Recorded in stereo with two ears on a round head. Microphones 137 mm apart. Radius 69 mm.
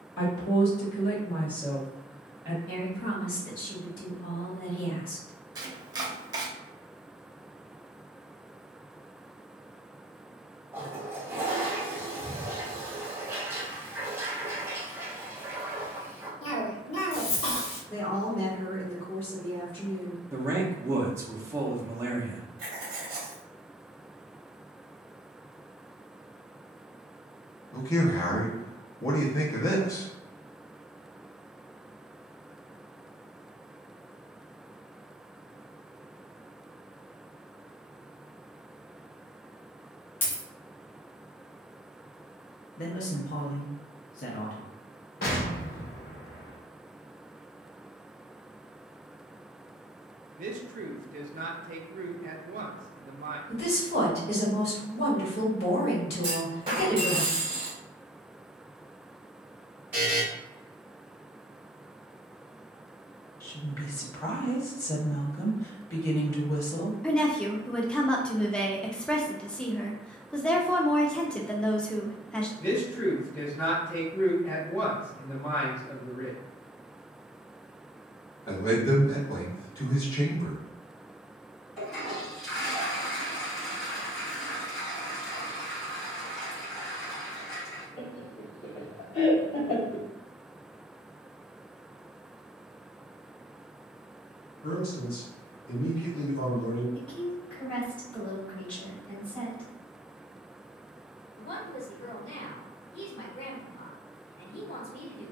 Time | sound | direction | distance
0.2 | a woman speaking | 70° left (ahead or behind) | 1.1 m
2.6 | a woman speaking | 55° left (ahead or behind) | 1.5 m
5.5 | chopping | 25° right (ahead or behind) | 0.7 m
10.7 | a toilet flushing | 15° right (ahead or behind) | 0.7 m
16.4 | a cough | 40° left (ahead or behind) | 1.2 m
17.9 | a woman speaking | 15° left (ahead or behind) | 1.9 m
20.3 | a man speaking | 20° right (ahead or behind) | 0.7 m
22.6 | writing | 65° right (ahead or behind) | 1.0 m
27.7 | a man speaking | 20° left (ahead or behind) | 0.9 m
40.2 | a dropped coin | 10° left (ahead or behind) | 0.8 m
42.8 | a man speaking | 55° left (ahead or behind) | 0.7 m
45.2 | an explosion | 65° left (ahead or behind) | 1.1 m
50.4 | a man speaking | 55° right (ahead or behind) | 0.7 m
53.5 | a woman speaking | 40° left (ahead or behind) | 1.8 m
56.2 | a clunk | 30° right (ahead or behind) | 1.3 m
59.9 | a buzzer | 10° right (ahead or behind) | 1.7 m
63.4 | a woman speaking | 20° left (ahead or behind) | 0.9 m
67.0 | a woman speaking | 5° left (ahead or behind) | 0.5 m
72.6 | a man speaking | 20° left (ahead or behind) | 1.8 m
78.5 | a man speaking | 25° left (ahead or behind) | 1.5 m
81.8 | a toilet flushing | centre (ahead or behind) | 1.5 m
88.0 | laughter | 40° left (ahead or behind) | 1.4 m
94.6 | a man speaking | 55° left (ahead or behind) | 1.5 m
96.9 | a woman speaking | 10° left (ahead or behind) | 1.8 m
101.4 | a woman speaking | 35° left (ahead or behind) | 1.8 m